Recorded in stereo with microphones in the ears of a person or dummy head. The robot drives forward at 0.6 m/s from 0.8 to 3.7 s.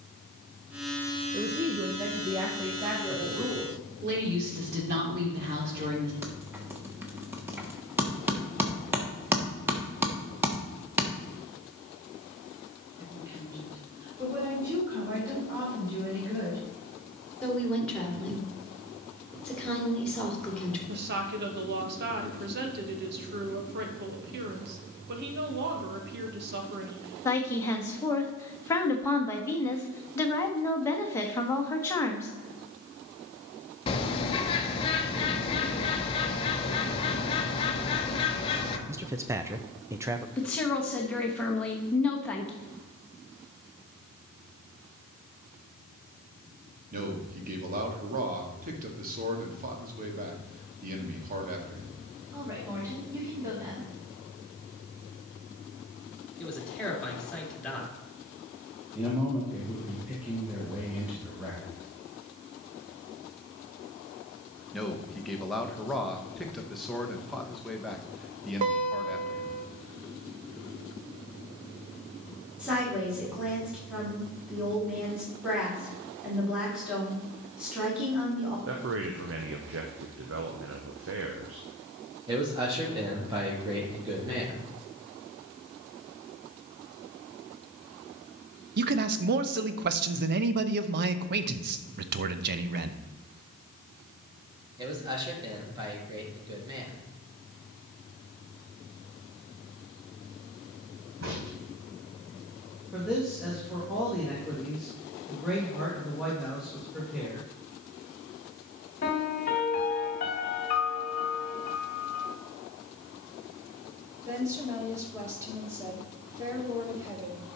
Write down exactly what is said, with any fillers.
Lady Eustace did not leave the house during the But when I do come, I don't often do any good. So we went traveling. To kindly, softly country. The socket of the lost eye presented, it is true, a frightful appearance, but he no longer appeared to suffer any. Psyche henceforth, frowned upon by Venus, derived no benefit from all her charms. Mister Fitzpatrick, a traveler. Cyril said very firmly, no thank you. No, he gave a loud hurrah, picked up his sword, and fought his way back, the enemy hard after him. All right, Morton, you can go then. It was a terrifying sight to die. In a moment, they would be picking their way into the wreck. No, he gave a loud hurrah, picked up his sword, and fought his way back, the enemy hard after him. Sideways it glanced from the old man's grasp, and the black stone, striking on the altar. Separated from any objective development of affairs. It was ushered in by a great and good man. You can ask more silly questions than anybody of my acquaintance, retorted Jenny Wren. It was ushered in by a great and good man. For this, as for all the inequities, the great heart of the White House was prepared. Then Sir Melius blessed him and said, Fair Lord of Heaven,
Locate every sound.
1.3 s a woman speaking: 20° right (ahead or behind), 0.7 m; by 3.7 s 5° right (ahead or behind), 2 m
4.0 s a woman speaking: 60° right (ahead or behind), 3.5 m
6.2 s typing on a keyboard: 15° right (ahead or behind), 1.3 m
13.0 s a woman speaking: 15° right (ahead or behind), 4 m
17.4 s a woman speaking: 5° left (ahead or behind), 3 m
20.9 s a woman speaking: 60° right (ahead or behind), 1.8 m
27.2 s a woman speaking: 15° left (ahead or behind), 1.4 m
33.9 s a bird: 25° left (ahead or behind), 1.0 m
38.9 s a man speaking: 10° right (ahead or behind), 0.6 m
40.4 s a woman speaking: 10° left (ahead or behind), 1.3 m
46.9 s a man speaking: 50° right (ahead or behind), 1.9 m
52.3 s a woman speaking: 15° right (ahead or behind), 2.5 m
56.4 s a man speaking: 5° left (ahead or behind), 2.5 m
59.0 s a man speaking: 5° right (ahead or behind), 1.6 m
64.7 s a man speaking: centre (ahead or behind), 1.2 m
68.6 s a guitar: 30° right (ahead or behind), 0.8 m
72.6 s a woman speaking: 5° right (ahead or behind), 4 m
78.7 s a man speaking: 65° right (ahead or behind), 0.9 m
82.3 s a man speaking: 30° right (ahead or behind), 1.7 m
88.8 s a man speaking: 60° right (ahead or behind), 0.8 m
94.8 s a man speaking: 30° right (ahead or behind), 2.5 m
101.2 s a crack: 55° right (ahead or behind), 3.5 m
102.9 s a man speaking: 5° right (ahead or behind), 2 m
109.0 s a piano: 40° left (ahead or behind), 1.8 m
114.3 s a woman speaking: 20° right (ahead or behind), 2.5 m